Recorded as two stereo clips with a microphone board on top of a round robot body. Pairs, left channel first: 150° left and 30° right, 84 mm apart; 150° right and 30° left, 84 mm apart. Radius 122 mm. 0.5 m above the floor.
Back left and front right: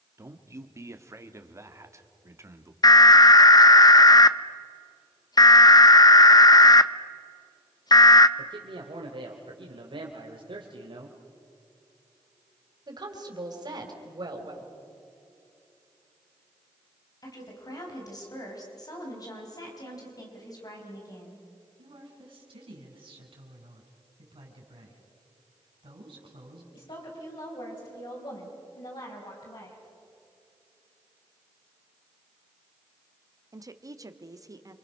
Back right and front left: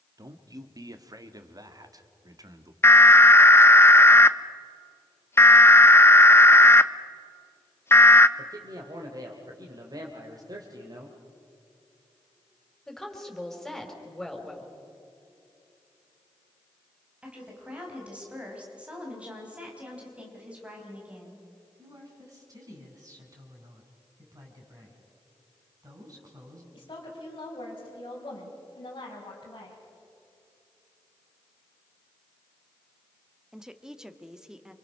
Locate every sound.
0.2 s a man speaking: 10° left, 1.8 m
2.8 s an alarm: 160° left, 0.8 m
8.4 s a man speaking: 10° right, 2.5 m
12.9 s a woman speaking: 65° right, 4 m
17.2 s a woman speaking: 105° left, 5 m
21.8 s a woman speaking: 20° right, 5 m
26.7 s a woman speaking: 175° left, 4.5 m
33.5 s a woman speaking: 50° right, 1.6 m